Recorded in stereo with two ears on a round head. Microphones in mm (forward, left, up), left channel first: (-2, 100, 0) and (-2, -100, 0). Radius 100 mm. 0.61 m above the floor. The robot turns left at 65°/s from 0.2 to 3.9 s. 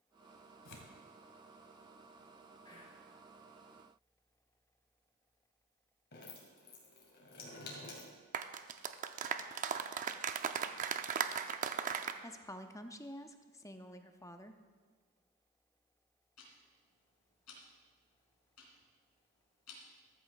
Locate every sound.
0.7 s tearing paper: 85° left, 2 m; by 0.9 s 70° left (ahead or behind), 2 m
2.6 s whispering: 20° left (ahead or behind), 2.5 m; by 3.0 s 40° left (ahead or behind), 2.5 m
6.1 s dripping: 50° left (ahead or behind), 3 m
8.3 s a clap: 35° right (ahead or behind), 0.6 m
12.2 s a woman speaking: 15° left (ahead or behind), 0.6 m
16.4 s ticking: 75° left (ahead or behind), 2.5 m